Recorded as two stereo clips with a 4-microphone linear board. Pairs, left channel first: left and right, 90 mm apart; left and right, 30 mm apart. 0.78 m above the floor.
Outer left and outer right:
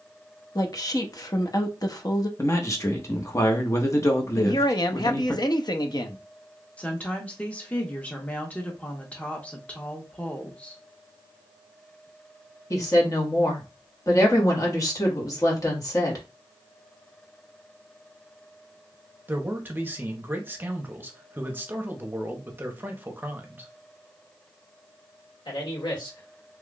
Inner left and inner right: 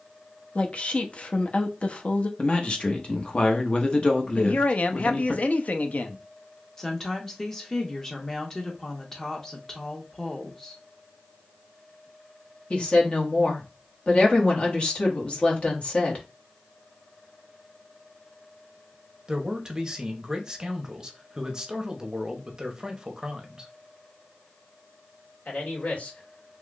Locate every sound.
0.6 s a woman speaking: 45° left (ahead or behind), 0.7 m
2.4 s a man speaking: 35° left (ahead or behind), 0.9 m
4.4 s a man speaking: 50° left (ahead or behind), 0.6 m
6.8 s a woman speaking: 15° left (ahead or behind), 1.0 m
12.7 s a woman speaking: 40° left (ahead or behind), 1.3 m
19.3 s a man speaking: 25° right (ahead or behind), 0.8 m
25.4 s a man speaking: 65° left (ahead or behind), 2 m